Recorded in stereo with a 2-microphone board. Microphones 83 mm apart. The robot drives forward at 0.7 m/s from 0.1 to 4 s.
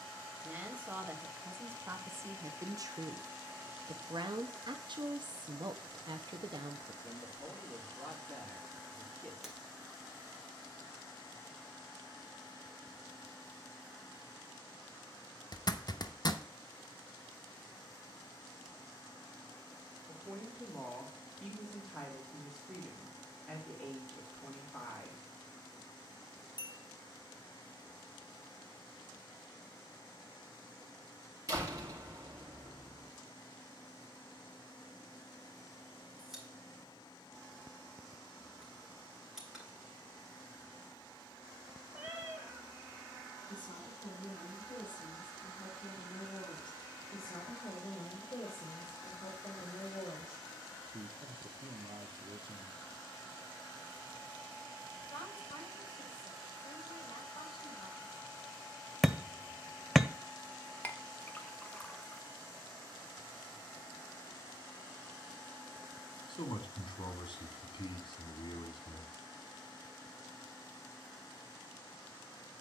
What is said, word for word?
Nan saw that her cousin's prophecy had been true. The ground actually smoked after the downpour. When the pony was brought back, the kids According to law, he was entitled to his freedom at the age of twenty-five. He saw the holy and citizens and helped them in their wars. He saw the holy and citizens and helped them in their wars. 去看着病啊，学生。So much controversy fatigues in the viewer's head.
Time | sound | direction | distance
0.4 | a woman speaking | 15° right (ahead or behind) | 2.5 m
7.0 | a man speaking | 15° left (ahead or behind) | 3 m
9.4 | breaking glass | centre (ahead or behind) | 2.5 m
15.5 | a zipper | 55° left (ahead or behind) | 0.9 m
20.1 | a woman speaking | 5° left (ahead or behind) | 3 m
26.6 | a bell | 60° left (ahead or behind) | 1.4 m
31.5 | a door slam | 45° right (ahead or behind) | 2.5 m
36.2 | a pop | 5° right (ahead or behind) | 3.5 m
41.9 | a cat meowing | 25° right (ahead or behind) | 3 m
43.5 | a woman speaking | 65° left (ahead or behind) | 4.5 m
47.1 | a woman speaking | 50° left (ahead or behind) | 3 m
50.9 | a man speaking | 85° right | 0.9 m
55.1 | a woman speaking | 50° left (ahead or behind) | 6.5 m
59.0 | hammering | centre (ahead or behind) | 0.6 m
60.8 | a clink | 15° left (ahead or behind) | 1.0 m
66.3 | a man speaking | 75° left (ahead or behind) | 2 m